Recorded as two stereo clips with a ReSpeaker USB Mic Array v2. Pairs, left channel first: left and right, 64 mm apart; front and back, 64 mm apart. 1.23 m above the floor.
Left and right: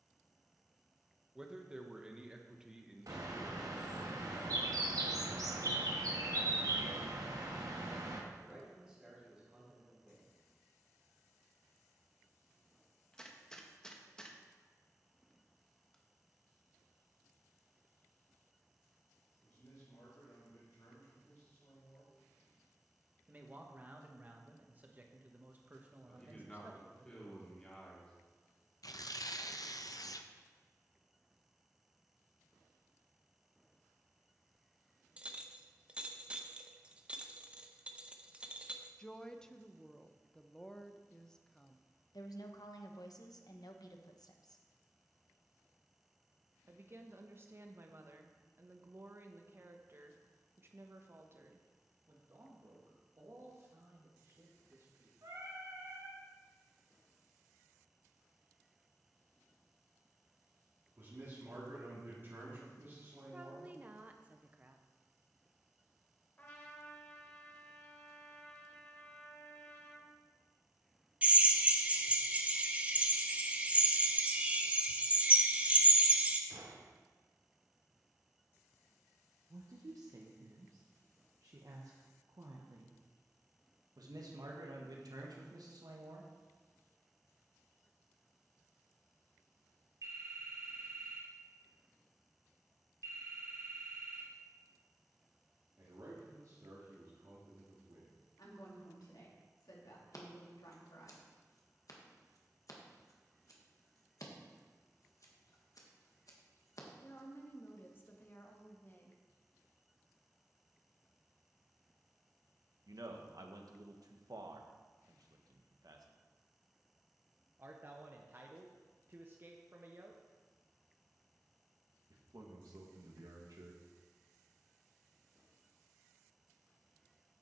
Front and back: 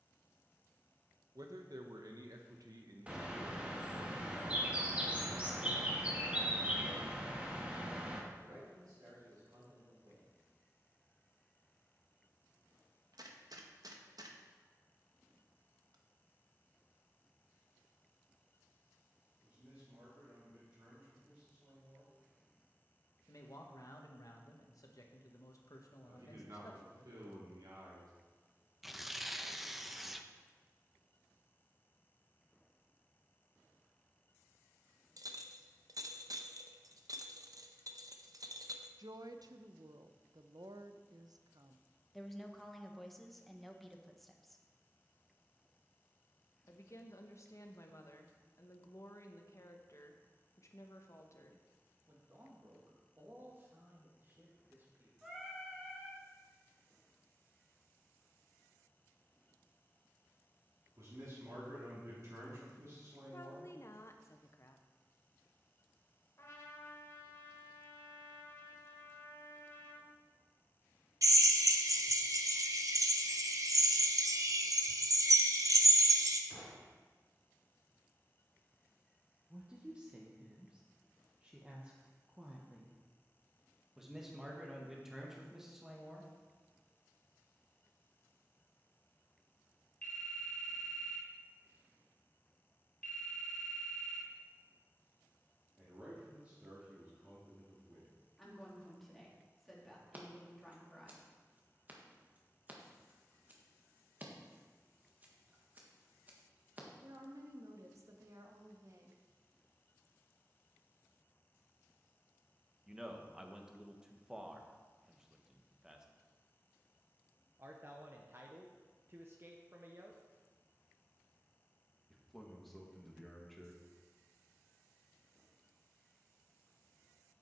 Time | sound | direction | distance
1.4 | a man speaking | 165° right | 1.1 m
3.1 | a bird | 110° right | 1.5 m
8.3 | a man speaking | 165° right | 5 m
13.1 | a gunshot | 170° left | 1.0 m
19.4 | a man speaking | 130° left | 3.5 m
23.3 | a man speaking | 25° right | 1.2 m
26.1 | a man speaking | 165° left | 3 m
28.8 | tearing paper | 95° left | 0.6 m
35.2 | a clink | 160° right | 0.7 m
39.0 | a woman speaking | 170° left | 0.7 m
42.1 | a woman speaking | 90° left | 1.1 m
46.7 | a woman speaking | 40° right | 1.1 m
52.1 | a man speaking | 130° right | 2 m
55.2 | singing | 95° right | 2.5 m
61.0 | a man speaking | 145° right | 3 m
63.3 | a woman speaking | 30° right | 0.7 m
66.4 | a trumpet | 35° left | 1.5 m
71.2 | a drill | 155° right | 0.8 m
76.5 | a gunshot | 85° right | 1.9 m
79.5 | a woman speaking | 105° right | 1.1 m
84.0 | a man speaking | 95° right | 1.4 m
90.0 | a phone ringing | 70° right | 2 m
95.8 | a man speaking | 120° right | 2 m
98.4 | a woman speaking | 85° left | 2.5 m
100.1 | scissors | 120° left | 1.6 m
107.0 | a woman speaking | 145° left | 1.3 m
112.9 | a man speaking | 100° right | 1.1 m
117.6 | a man speaking | 135° right | 0.8 m
122.1 | a man speaking | 90° right | 1.7 m